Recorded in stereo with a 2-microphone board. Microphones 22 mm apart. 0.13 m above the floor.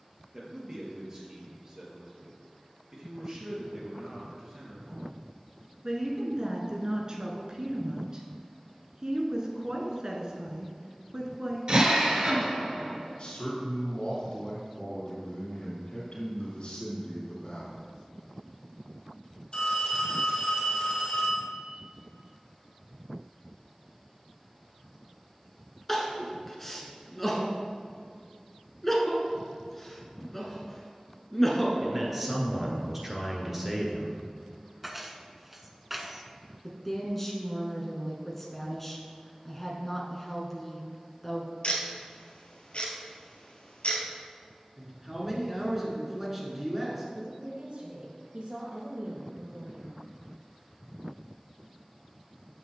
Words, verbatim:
That would be a good scheme, said Elizabeth, if you were sure that they were not going to send her home. But even that did not trouble Peter much. He was quite satisfied with what he did. Certain law-like quality within him kept him in the vicinity of the battle. No. It meant someone was trying to save him. But then she murmured in liquid Spanish, I had not beheld thee, though. How many hours of reflection do you ask? It was clear yesterday. He saw Evelina before him.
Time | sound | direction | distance
0.3 | a man speaking | 30° right (ahead or behind) | 3 m
5.8 | a woman speaking | 35° right (ahead or behind) | 1.3 m
11.7 | a drill | 40° right (ahead or behind) | 1.8 m
13.2 | a man speaking | 50° left (ahead or behind) | 2.5 m
19.5 | a phone ringing | 40° left (ahead or behind) | 3 m
25.9 | crying | 10° left (ahead or behind) | 1.2 m
31.8 | a man speaking | 10° right (ahead or behind) | 1.6 m
34.8 | keys jangling | 5° right (ahead or behind) | 0.7 m
36.6 | a woman speaking | 10° left (ahead or behind) | 1.4 m
41.6 | ticking | 60° left (ahead or behind) | 1.5 m
44.8 | a man speaking | 10° right (ahead or behind) | 1.9 m
47.0 | a woman speaking | 60° right (ahead or behind) | 3 m